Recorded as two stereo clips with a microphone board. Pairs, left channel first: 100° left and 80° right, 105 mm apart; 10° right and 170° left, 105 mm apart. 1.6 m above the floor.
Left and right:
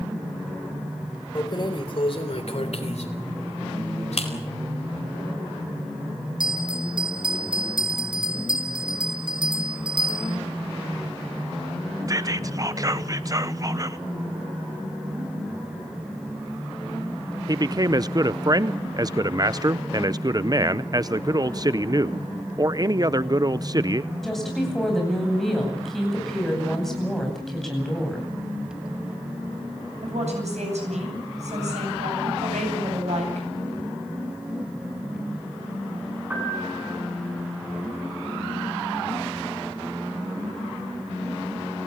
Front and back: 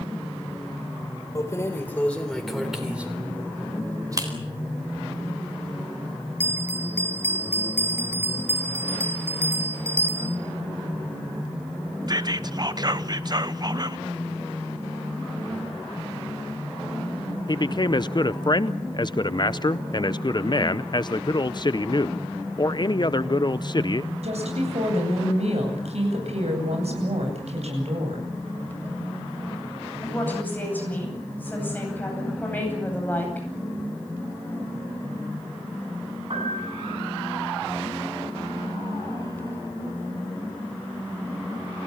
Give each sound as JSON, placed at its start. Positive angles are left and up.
{"t": 1.4, "sound": "keys jangling", "azimuth_deg": 50, "distance_m": 3.5}
{"t": 6.4, "sound": "a bell", "azimuth_deg": -120, "distance_m": 0.8}
{"t": 12.1, "sound": "whispering", "azimuth_deg": -135, "distance_m": 1.2}
{"t": 17.5, "sound": "a man speaking", "azimuth_deg": -35, "distance_m": 0.6}
{"t": 24.2, "sound": "a woman speaking", "azimuth_deg": -170, "distance_m": 9.0}
{"t": 30.0, "sound": "a woman speaking", "azimuth_deg": -85, "distance_m": 10.0}
{"t": 36.3, "sound": "a piano", "azimuth_deg": -155, "distance_m": 10.0}